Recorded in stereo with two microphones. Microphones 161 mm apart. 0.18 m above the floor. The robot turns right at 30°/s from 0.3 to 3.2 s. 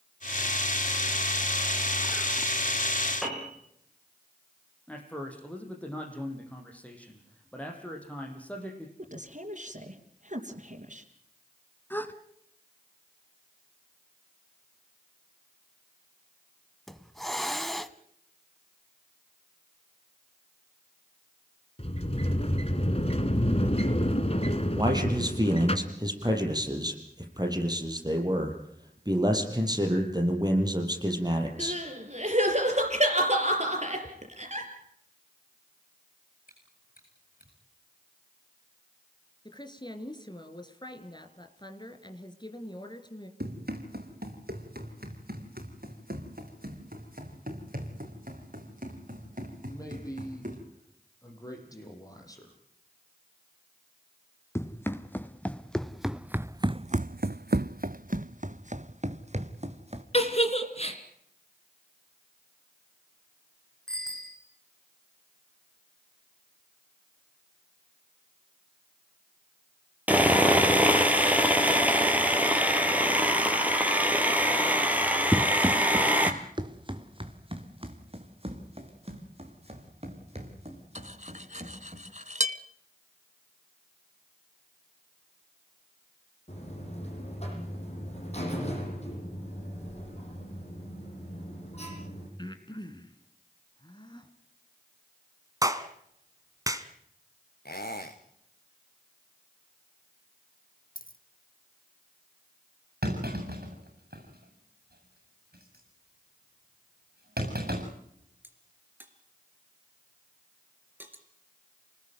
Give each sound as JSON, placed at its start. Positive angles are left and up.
{"t": 3.2, "sound": "a piano", "side_deg": 0, "distance_m": 9.5}
{"t": 4.9, "sound": "a man speaking", "side_deg": 10, "distance_m": 6.5}
{"t": 9.0, "sound": "a woman speaking", "side_deg": -55, "distance_m": 3.5}
{"t": 11.9, "sound": "a gasp", "side_deg": 15, "distance_m": 1.7}
{"t": 16.9, "sound": "a hiss", "side_deg": 0, "distance_m": 1.1}
{"t": 21.8, "sound": "a sliding door", "side_deg": 40, "distance_m": 1.6}
{"t": 24.8, "sound": "a man speaking", "side_deg": -25, "distance_m": 5.5}
{"t": 31.6, "sound": "crying", "side_deg": -45, "distance_m": 5.0}
{"t": 36.5, "sound": "chewing", "side_deg": 65, "distance_m": 10.0}
{"t": 39.5, "sound": "a woman speaking", "side_deg": 30, "distance_m": 3.0}
{"t": 43.4, "sound": "running footsteps", "side_deg": -80, "distance_m": 6.5}
{"t": 49.7, "sound": "a man speaking", "side_deg": 25, "distance_m": 7.5}
{"t": 54.5, "sound": "running footsteps", "side_deg": 15, "distance_m": 2.5}
{"t": 60.1, "sound": "a giggle", "side_deg": 40, "distance_m": 2.5}
{"t": 63.9, "sound": "a bicycle bell", "side_deg": 5, "distance_m": 9.0}
{"t": 70.1, "sound": "sawing", "side_deg": -10, "distance_m": 2.5}
{"t": 75.3, "sound": "running footsteps", "side_deg": 0, "distance_m": 0.9}
{"t": 81.0, "sound": "cutlery clinking", "side_deg": -50, "distance_m": 0.9}
{"t": 86.5, "sound": "a buzzer", "side_deg": 45, "distance_m": 8.5}
{"t": 92.4, "sound": "breathing", "side_deg": 30, "distance_m": 2.5}
{"t": 95.6, "sound": "a clap", "side_deg": -20, "distance_m": 1.7}
{"t": 97.7, "sound": "a squeak", "side_deg": 90, "distance_m": 3.5}
{"t": 101.0, "sound": "a dropped coin", "side_deg": 65, "distance_m": 2.0}
{"t": 103.0, "sound": "a clunk", "side_deg": -80, "distance_m": 7.5}
{"t": 108.4, "sound": "a crack", "side_deg": -10, "distance_m": 3.0}